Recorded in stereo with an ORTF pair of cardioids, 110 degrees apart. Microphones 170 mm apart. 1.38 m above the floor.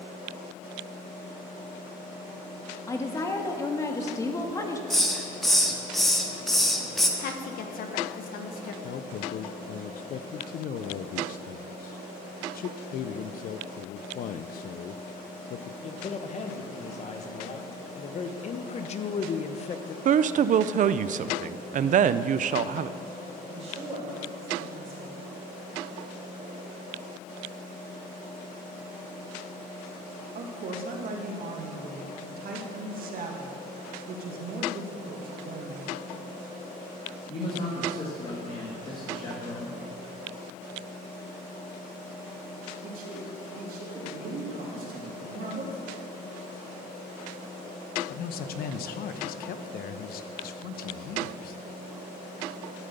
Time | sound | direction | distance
2.9 | a woman speaking | 20° left | 1.8 m
4.9 | a hiss | straight ahead | 1.5 m
7.2 | a woman speaking | 60° left | 1.7 m
8.8 | a man speaking | 60° left | 0.7 m
15.8 | a man speaking | 45° left | 1.6 m
18.4 | a woman speaking | 40° left | 0.9 m
20.1 | a woman speaking | 50° right | 0.5 m
23.4 | a woman speaking | 40° right | 5 m
30.4 | a woman speaking | 60° right | 2 m
37.3 | a man speaking | 35° left | 2.5 m
42.8 | a man speaking | 60° right | 3.5 m
48.1 | a man speaking | 65° left | 1.0 m